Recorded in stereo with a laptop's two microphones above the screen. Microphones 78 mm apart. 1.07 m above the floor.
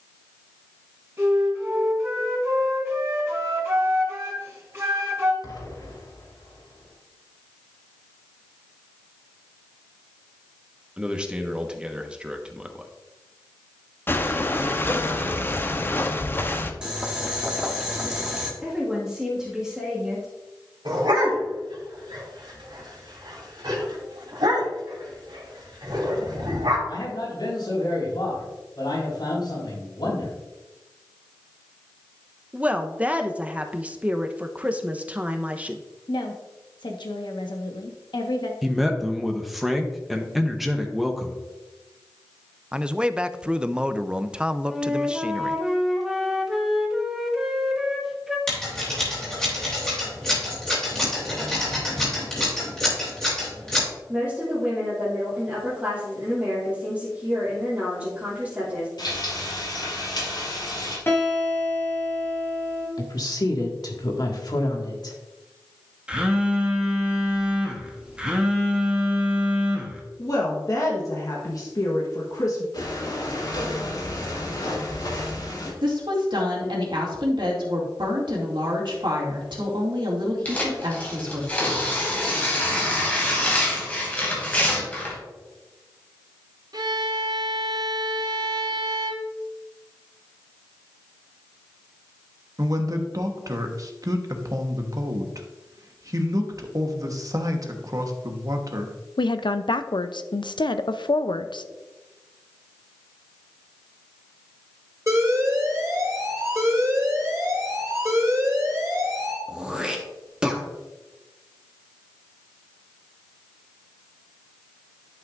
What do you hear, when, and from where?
1.2 s a flute: 35° right (ahead or behind), 3 m
5.4 s an explosion: 60° left (ahead or behind), 2.5 m
11.0 s a man speaking: 15° right (ahead or behind), 1.1 m
14.1 s breathing: 30° left (ahead or behind), 0.7 m
16.8 s boiling: 10° right (ahead or behind), 1.5 m
18.6 s a woman speaking: 10° right (ahead or behind), 1.7 m
20.9 s a dog barking: 80° right, 3 m
26.9 s a man speaking: 75° left (ahead or behind), 3.5 m
32.5 s a woman speaking: 20° right (ahead or behind), 0.8 m
36.1 s a woman speaking: 75° left (ahead or behind), 1.3 m
38.6 s a man speaking: centre (ahead or behind), 0.8 m
42.7 s a man speaking: 10° right (ahead or behind), 0.5 m
44.7 s a flute: 5° right (ahead or behind), 0.7 m
48.5 s scissors: 10° left (ahead or behind), 3 m
54.1 s a woman speaking: 15° right (ahead or behind), 2 m
59.0 s frying: 65° left (ahead or behind), 3.5 m
61.1 s a guitar: 30° left (ahead or behind), 2 m
63.0 s a woman speaking: 60° left (ahead or behind), 1.6 m
66.1 s a phone buzzing: 10° right (ahead or behind), 0.9 m
70.2 s a woman speaking: 45° left (ahead or behind), 1.2 m
72.7 s breathing: 60° left (ahead or behind), 2.0 m
75.8 s a woman speaking: 80° right, 2.5 m
80.5 s tearing paper: 20° left (ahead or behind), 1.8 m
86.7 s a violin: 60° right (ahead or behind), 0.7 m
92.6 s a man speaking: 50° right (ahead or behind), 1.0 m
99.2 s a woman speaking: 80° left, 0.5 m
105.1 s an alarm: 40° right (ahead or behind), 3 m
109.5 s throat clearing: 10° right (ahead or behind), 0.8 m